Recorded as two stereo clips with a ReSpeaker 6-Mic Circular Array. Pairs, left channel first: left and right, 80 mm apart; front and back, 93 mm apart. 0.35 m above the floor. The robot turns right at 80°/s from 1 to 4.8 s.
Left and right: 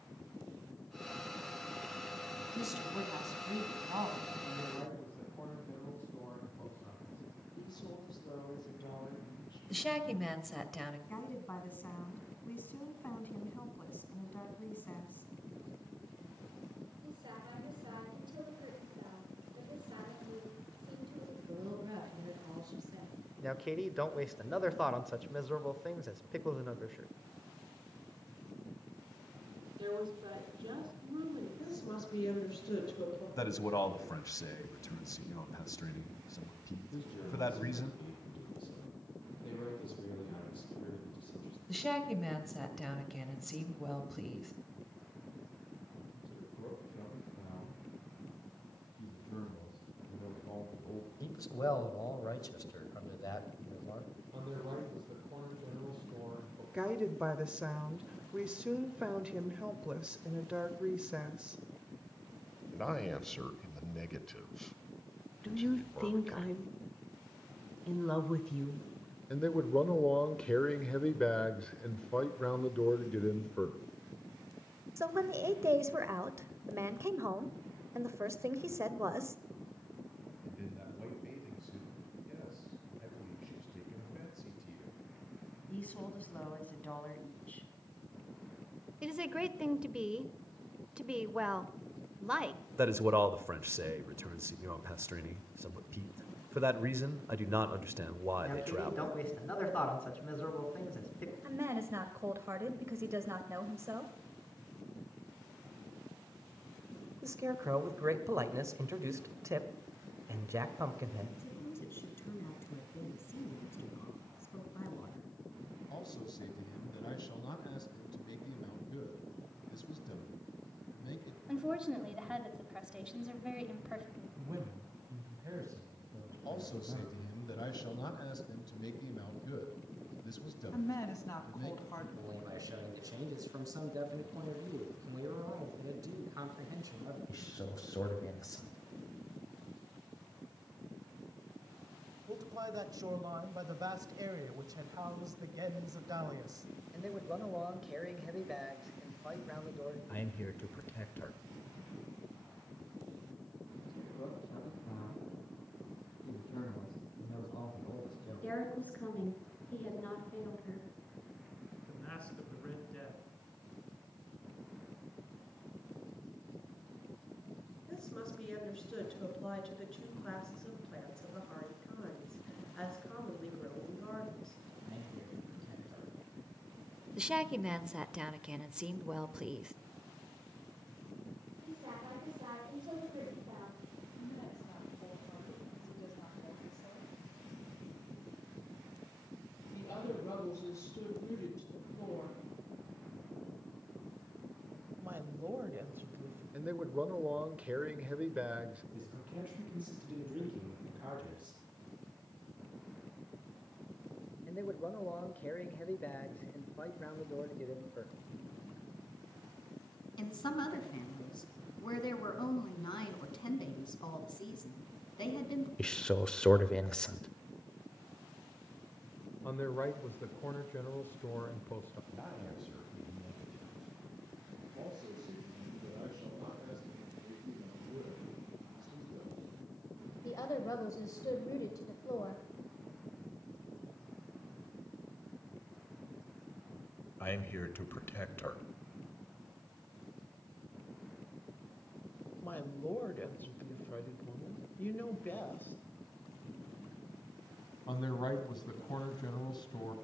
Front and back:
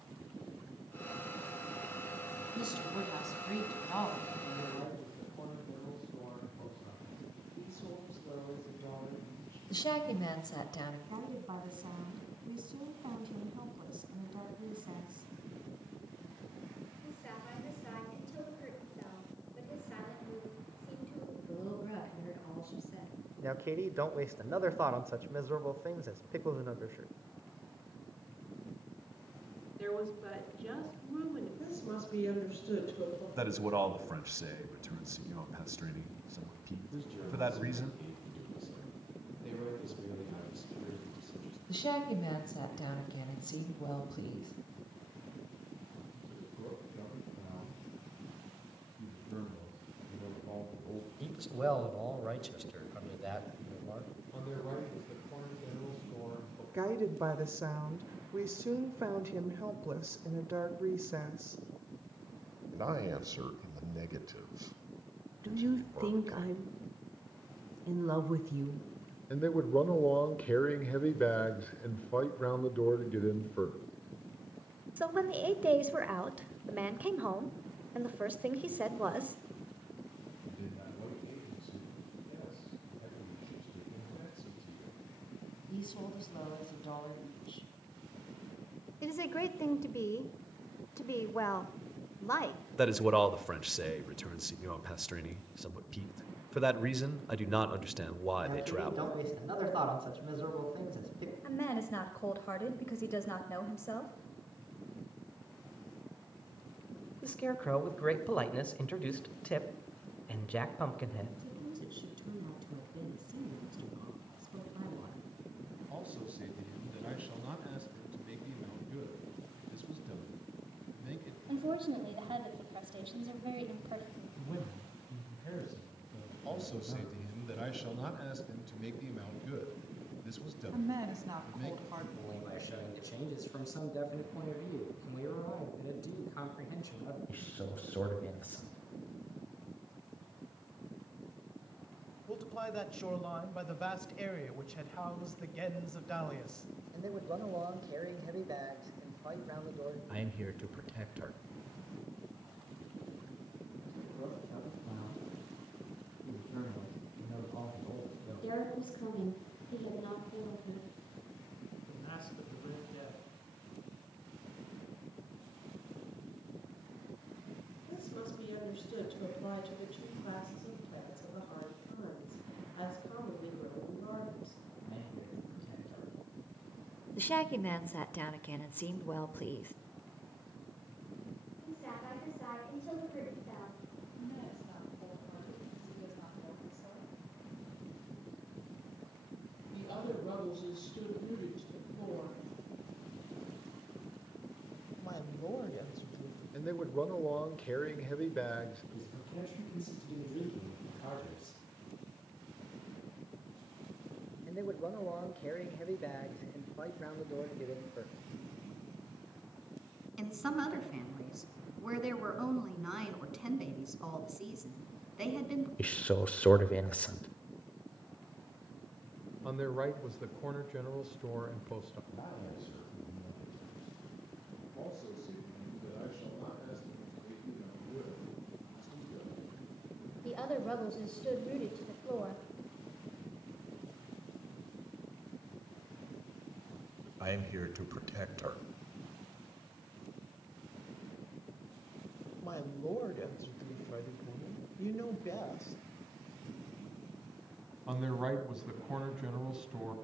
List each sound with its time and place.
2.5 s a woman speaking: 175° left, 3 m; by 4.3 s 45° right, 3 m
4.4 s a man speaking: 5° right, 3.5 m; by 7.2 s 25° left, 3.5 m
7.5 s a woman speaking: 65° left, 8.5 m
9.7 s a woman speaking: straight ahead, 1.8 m
11.1 s a woman speaking: 155° left, 3 m
17.0 s a woman speaking: 70° right, 7.5 m
21.4 s a woman speaking: 50° right, 6 m
23.4 s a man speaking: 175° right, 0.9 m
29.8 s a woman speaking: 85° right, 3.5 m
31.6 s a woman speaking: 60° left, 7 m
33.4 s a man speaking: 125° left, 1.7 m
36.9 s a man speaking: 90° left, 8.5 m
41.7 s a woman speaking: straight ahead, 1.9 m
46.1 s a man speaking: 60° left, 7.5 m
51.2 s a man speaking: 90° left, 2 m
54.3 s a man speaking: 65° right, 9 m
56.7 s a woman speaking: 155° right, 0.9 m
62.7 s a man speaking: 175° left, 1.3 m
65.4 s a woman speaking: 165° left, 1.0 m
69.3 s a man speaking: 35° left, 0.8 m
75.0 s a woman speaking: 115° right, 1.0 m
80.4 s a man speaking: 5° right, 5.5 m
85.7 s a woman speaking: 20° left, 2.5 m
89.0 s a woman speaking: 20° right, 0.9 m
92.8 s a man speaking: 95° right, 0.9 m
98.4 s a man speaking: 145° left, 3 m
101.4 s a woman speaking: 50° right, 1.4 m
107.2 s a man speaking: 70° right, 1.3 m
111.4 s a woman speaking: 145° left, 4 m
115.9 s a man speaking: 105° left, 2.5 m
121.5 s a woman speaking: 175° right, 1.7 m
124.4 s a man speaking: 45° right, 2.5 m
126.5 s a man speaking: 90° left, 2.5 m
130.7 s a woman speaking: 130° left, 3 m
132.1 s a man speaking: 50° right, 4 m
137.3 s a man speaking: 65° left, 2.5 m
142.3 s a man speaking: 80° right, 1.6 m
146.9 s a man speaking: 175° right, 1.6 m
150.1 s a man speaking: 120° left, 1.0 m
153.8 s a man speaking: 70° left, 9 m
158.4 s a woman speaking: 20° left, 5.5 m
161.9 s a man speaking: 15° left, 4.5 m
167.9 s a woman speaking: 10° left, 6 m
174.8 s a man speaking: 30° right, 6.5 m
177.2 s a woman speaking: 25° right, 0.9 m
181.6 s a woman speaking: 70° right, 8 m
184.1 s a woman speaking: 65° left, 8.5 m
189.7 s a woman speaking: 40° left, 8 m
195.0 s a woman speaking: 35° right, 1.7 m
196.5 s a man speaking: 55° right, 0.9 m
198.9 s a man speaking: 20° right, 8 m
204.5 s a man speaking: 50° left, 0.9 m
210.2 s a woman speaking: 95° left, 3 m
215.8 s a man speaking: 30° left, 0.8 m
219.4 s a man speaking: 105° left, 0.9 m
222.1 s a man speaking: 5° right, 2 m
224.8 s a man speaking: 50° right, 9.5 m
230.2 s a woman speaking: 75° left, 1.4 m
237.2 s a man speaking: 140° left, 1.2 m
242.4 s a woman speaking: 35° left, 1.9 m
247.9 s a man speaking: 100° left, 3 m